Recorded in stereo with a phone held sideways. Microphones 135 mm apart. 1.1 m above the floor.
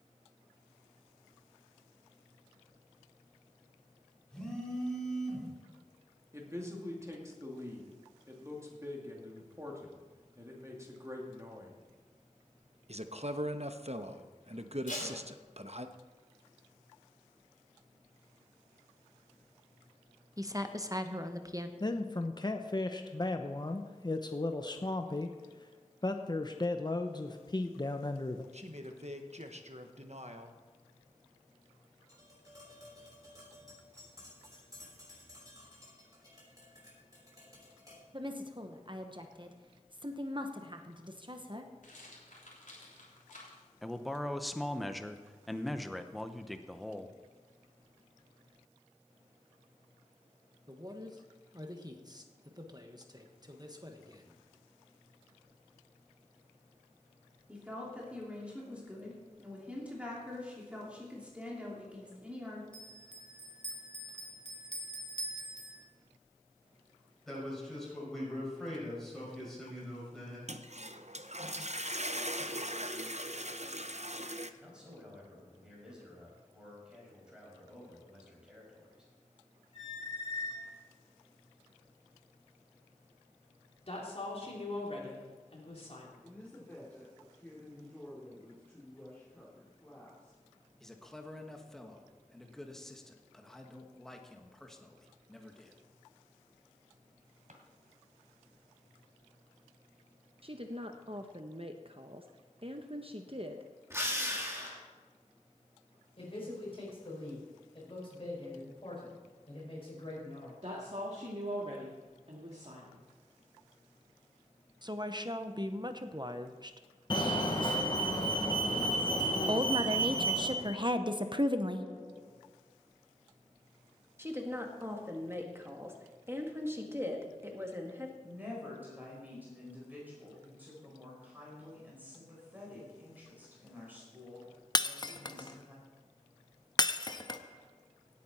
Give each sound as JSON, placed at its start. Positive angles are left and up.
{"t": 4.3, "sound": "a phone buzzing", "side_deg": 5, "distance_m": 4.0}
{"t": 6.3, "sound": "a man speaking", "side_deg": -20, "distance_m": 2.5}
{"t": 12.9, "sound": "a man speaking", "side_deg": -55, "distance_m": 0.8}
{"t": 14.9, "sound": "tape being pulled", "side_deg": 80, "distance_m": 3.5}
{"t": 20.4, "sound": "a woman speaking", "side_deg": -25, "distance_m": 0.9}
{"t": 21.8, "sound": "a man speaking", "side_deg": 30, "distance_m": 0.6}
{"t": 28.5, "sound": "a man speaking", "side_deg": -55, "distance_m": 1.1}
{"t": 32.1, "sound": "tapping", "side_deg": -25, "distance_m": 6.0}
{"t": 38.1, "sound": "a woman speaking", "side_deg": -35, "distance_m": 1.0}
{"t": 41.8, "sound": "a rattle", "side_deg": 75, "distance_m": 3.5}
{"t": 43.8, "sound": "a man speaking", "side_deg": 0, "distance_m": 0.8}
{"t": 50.7, "sound": "a man speaking", "side_deg": -30, "distance_m": 1.4}
{"t": 57.5, "sound": "a woman speaking", "side_deg": -10, "distance_m": 3.0}
{"t": 62.7, "sound": "a bell", "side_deg": 40, "distance_m": 1.7}
{"t": 67.3, "sound": "a man speaking", "side_deg": 5, "distance_m": 6.5}
{"t": 70.5, "sound": "a toilet flushing", "side_deg": -55, "distance_m": 0.6}
{"t": 74.6, "sound": "a man speaking", "side_deg": -5, "distance_m": 5.5}
{"t": 79.7, "sound": "a squeak", "side_deg": 50, "distance_m": 3.5}
{"t": 83.9, "sound": "a woman speaking", "side_deg": 50, "distance_m": 3.5}
{"t": 86.2, "sound": "a woman speaking", "side_deg": 15, "distance_m": 3.0}
{"t": 90.8, "sound": "a man speaking", "side_deg": 5, "distance_m": 1.4}
{"t": 97.5, "sound": "a drawer", "side_deg": -70, "distance_m": 2.0}
{"t": 100.4, "sound": "a woman speaking", "side_deg": -45, "distance_m": 0.7}
{"t": 103.9, "sound": "a drill", "side_deg": -20, "distance_m": 2.0}
{"t": 106.2, "sound": "a man speaking", "side_deg": 45, "distance_m": 4.5}
{"t": 110.6, "sound": "a woman speaking", "side_deg": -50, "distance_m": 1.8}
{"t": 114.8, "sound": "a woman speaking", "side_deg": -30, "distance_m": 0.8}
{"t": 117.1, "sound": "a fire alarm", "side_deg": 35, "distance_m": 2.0}
{"t": 119.5, "sound": "a woman speaking", "side_deg": -35, "distance_m": 0.7}
{"t": 124.2, "sound": "a woman speaking", "side_deg": -20, "distance_m": 1.8}
{"t": 128.2, "sound": "a woman speaking", "side_deg": -15, "distance_m": 4.5}
{"t": 134.8, "sound": "breaking glass", "side_deg": 30, "distance_m": 0.6}